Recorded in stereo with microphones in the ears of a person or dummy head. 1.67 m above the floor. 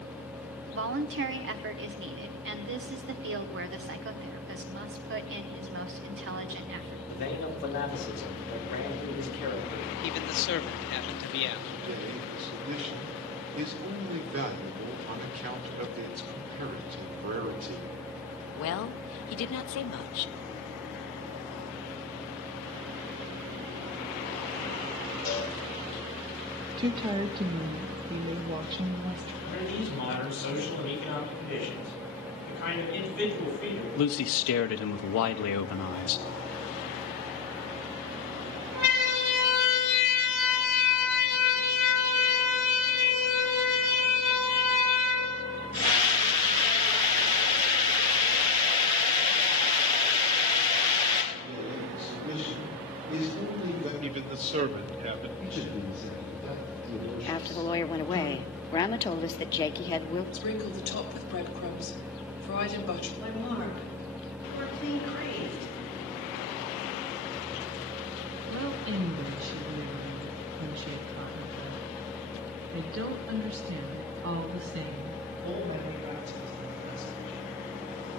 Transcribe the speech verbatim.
Voluntary effort is needed, and this is the field where the psychotherapist must put in his most intelligent effort. The vein of fanaticism that ran through his character. Even the servant happened to be out. Today, submission is only valuable on account of its comparative rarity. Well, he did not say much. Too tired to move, we lay watching the west. Under these modern social and economic conditions, the kind of individual freedom... Lucy stared at him with widely open eyes. Submission is only that even the servant happened. After the lawyer went away, Grandma told us that Jakey had will sprinkled the top with breadcrumbs, fried in butter. My Mark, we're clean crazed. Well, anybody should be around when she had caught her. I don't understand it all the same. Oh, my God.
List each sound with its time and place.
0.7 s a woman speaking: 65° right (ahead or behind), 1.0 m
7.1 s a man speaking: 50° left (ahead or behind), 3.5 m
10.0 s a man speaking: 65° left (ahead or behind), 0.6 m
11.7 s a man speaking: 50° right (ahead or behind), 1.5 m
18.6 s a woman speaking: 75° left (ahead or behind), 0.6 m
25.2 s a cowbell: 15° left (ahead or behind), 4.5 m
26.8 s a woman speaking: 25° right (ahead or behind), 0.6 m
29.4 s a man speaking: 50° left (ahead or behind), 7.5 m
34.0 s a man speaking: 75° left (ahead or behind), 0.5 m
38.8 s a siren: 15° right (ahead or behind), 7 m; by 45.6 s 30° left (ahead or behind), 11 m
45.7 s a scream: 55° right (ahead or behind), 3 m
51.3 s a man speaking: 30° right (ahead or behind), 3 m
54.0 s a man speaking: 45° right (ahead or behind), 0.9 m
55.4 s a man speaking: centre (ahead or behind), 2.5 m
57.3 s a woman speaking: 20° left (ahead or behind), 0.7 m
60.3 s a woman speaking: 65° left (ahead or behind), 3 m
63.2 s a woman speaking: centre (ahead or behind), 7.5 m
68.5 s a woman speaking: 75° right (ahead or behind), 1.5 m
75.4 s a man speaking: 35° right (ahead or behind), 5.5 m